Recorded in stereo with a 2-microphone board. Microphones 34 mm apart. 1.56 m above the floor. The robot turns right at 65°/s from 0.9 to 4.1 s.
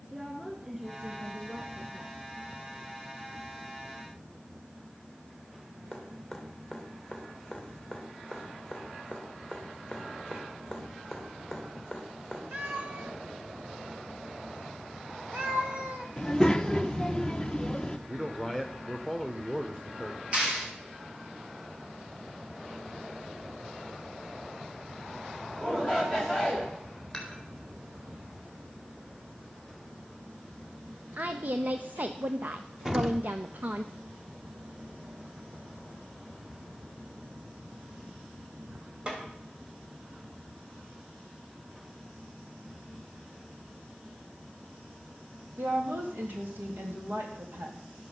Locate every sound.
0.1 s a woman speaking: 175° right, 2.5 m; by 2.1 s 95° right, 2.5 m
5.9 s dripping: 10° left (ahead or behind), 2.5 m
12.5 s a cat meowing: 35° right (ahead or behind), 1.6 m
16.2 s a child speaking: 15° left (ahead or behind), 0.6 m
18.1 s a man speaking: 5° right (ahead or behind), 1.0 m
20.3 s a clap: 30° right (ahead or behind), 4 m
25.6 s a shout: 10° right (ahead or behind), 3 m
27.1 s dishes clattering: 5° left (ahead or behind), 3.5 m
31.2 s a woman speaking: 50° right (ahead or behind), 0.6 m
32.9 s an explosion: 15° right (ahead or behind), 0.9 m
39.1 s a snare drum: 25° right (ahead or behind), 3.5 m
45.6 s a woman speaking: 75° right (ahead or behind), 3.5 m